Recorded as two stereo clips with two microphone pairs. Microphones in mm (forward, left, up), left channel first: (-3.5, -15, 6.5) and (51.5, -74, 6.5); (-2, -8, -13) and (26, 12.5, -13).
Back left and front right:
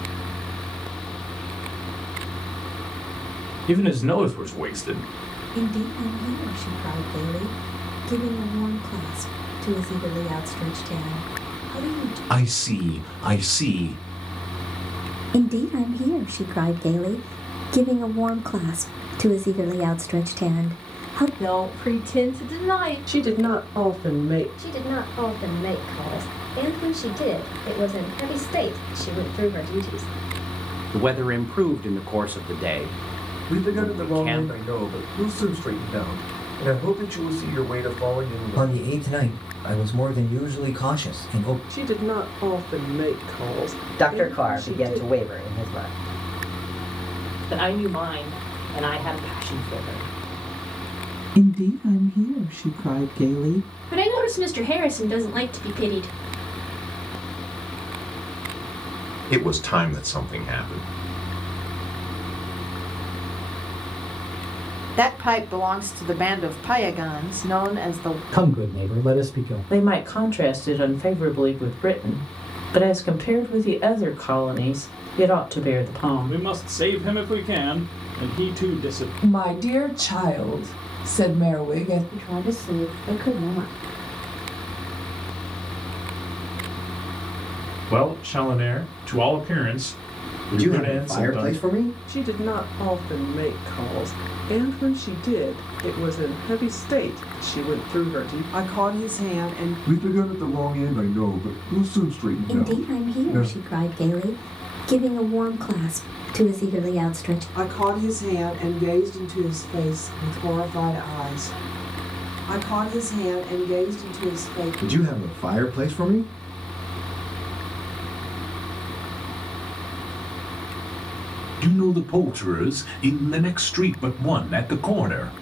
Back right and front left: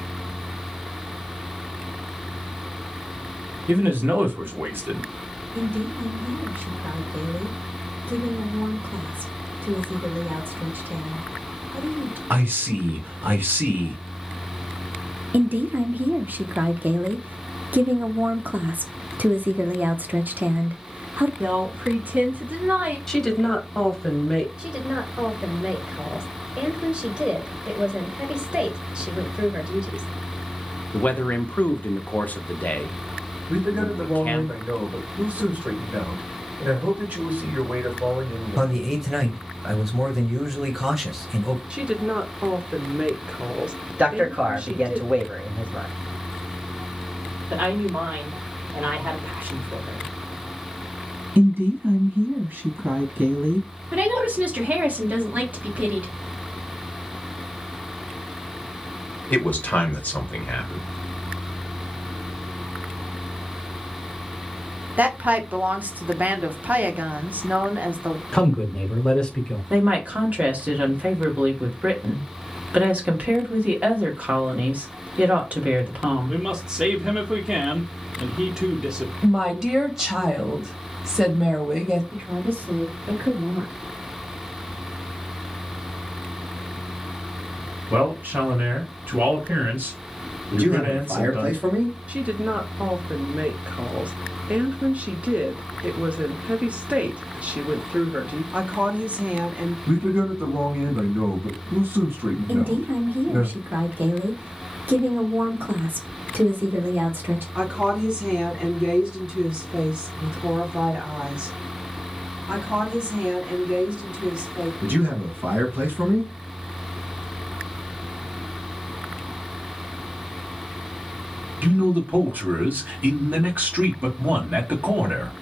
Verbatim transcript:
Even his nose was wasted. Indeed, I know, she cried gaily, giving a warm clasp to his eagerly outstretched hand. How do you do? I see, I see. Indeed, I'm here, she cried gaily, giving a warm clasp to his eagerly outstretched hand. How don't pretend to deny it. She did not often make... She did not often make calls, and when she did, it was in heavy state she went through her duties. The weather improved in the course of the day. We've begun at the wrong end, I know, but we'll soon straighten down. And I hope that you will see your way to falling in love. On the eighth night, I was more than usually cautious and hope... She did not often make calls. Doctor Carr began did. to waver in his mind. But I knew mine, and I had a passion for her. Indeed, I'm here, she cried gaily. But I noticed Mister Harrison doesn't like to be pitied. It was time that something happened. That pipe belongs to the band of Pyagons, known as the... Come, good neighbor, let us be going. They might contrast it unfavorably with Britain, but as compared with the other colonies, it ought to bear the palm. We must save him if we can, and he too disappeared. My dear child, said Merriwig, as he tried to sleep, but could not. Well, Challoner, to all appearance, did you have a fireplace for me? She did not often make calls, and when she did, it was in heavy state she went through her duty. I caught his hand and... We've begun at the wrong end, I know, but we'll soon straighten down. Indeed, I'm here, no. she cried gaily, giving a warm clasp to his eagerly outstretched... I caught his hand and gazed into his face with horrified eyes. I caught his hand and gazed into his face... Did you have a fireplace for me? You know the poulterers in the next street but one, at the corner.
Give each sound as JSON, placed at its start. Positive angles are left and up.
{"t": 3.7, "sound": "a man speaking", "azimuth_deg": 45, "distance_m": 1.1}
{"t": 5.5, "sound": "a woman speaking", "azimuth_deg": 45, "distance_m": 1.4}
{"t": 12.3, "sound": "a man speaking", "azimuth_deg": 40, "distance_m": 1.1}
{"t": 15.3, "sound": "a woman speaking", "azimuth_deg": 5, "distance_m": 0.6}
{"t": 21.4, "sound": "a woman speaking", "azimuth_deg": 65, "distance_m": 0.6}
{"t": 23.1, "sound": "a woman speaking", "azimuth_deg": -70, "distance_m": 1.1}
{"t": 24.6, "sound": "a woman speaking", "azimuth_deg": 95, "distance_m": 1.2}
{"t": 30.9, "sound": "a man speaking", "azimuth_deg": -110, "distance_m": 0.6}
{"t": 33.5, "sound": "a man speaking", "azimuth_deg": 80, "distance_m": 1.8}
{"t": 38.6, "sound": "a man speaking", "azimuth_deg": 115, "distance_m": 1.0}
{"t": 41.7, "sound": "a woman speaking", "azimuth_deg": -20, "distance_m": 0.7}
{"t": 44.0, "sound": "a man speaking", "azimuth_deg": 65, "distance_m": 0.9}
{"t": 47.5, "sound": "a woman speaking", "azimuth_deg": 60, "distance_m": 1.5}
{"t": 51.4, "sound": "a woman speaking", "azimuth_deg": 20, "distance_m": 1.2}
{"t": 53.9, "sound": "a woman speaking", "azimuth_deg": 70, "distance_m": 1.2}
{"t": 59.3, "sound": "a man speaking", "azimuth_deg": -165, "distance_m": 1.0}
{"t": 65.0, "sound": "a woman speaking", "azimuth_deg": 10, "distance_m": 0.7}
{"t": 68.3, "sound": "a man speaking", "azimuth_deg": -80, "distance_m": 0.9}
{"t": 69.7, "sound": "a woman speaking", "azimuth_deg": 75, "distance_m": 1.1}
{"t": 76.3, "sound": "a man speaking", "azimuth_deg": -30, "distance_m": 0.6}
{"t": 79.2, "sound": "a woman speaking", "azimuth_deg": 100, "distance_m": 1.2}
{"t": 82.1, "sound": "a woman speaking", "azimuth_deg": 55, "distance_m": 1.1}
{"t": 87.9, "sound": "a man speaking", "azimuth_deg": 50, "distance_m": 1.8}
{"t": 90.5, "sound": "a man speaking", "azimuth_deg": 60, "distance_m": 1.2}
{"t": 92.1, "sound": "a woman speaking", "azimuth_deg": 80, "distance_m": 0.8}
{"t": 98.5, "sound": "a woman speaking", "azimuth_deg": 5, "distance_m": 0.6}
{"t": 99.9, "sound": "a man speaking", "azimuth_deg": 30, "distance_m": 1.5}
{"t": 102.5, "sound": "a woman speaking", "azimuth_deg": 45, "distance_m": 1.2}
{"t": 107.5, "sound": "a woman speaking", "azimuth_deg": 90, "distance_m": 1.8}
{"t": 112.5, "sound": "a woman speaking", "azimuth_deg": 85, "distance_m": 1.7}
{"t": 114.8, "sound": "a man speaking", "azimuth_deg": 25, "distance_m": 1.4}
{"t": 121.6, "sound": "a man speaking", "azimuth_deg": 65, "distance_m": 1.2}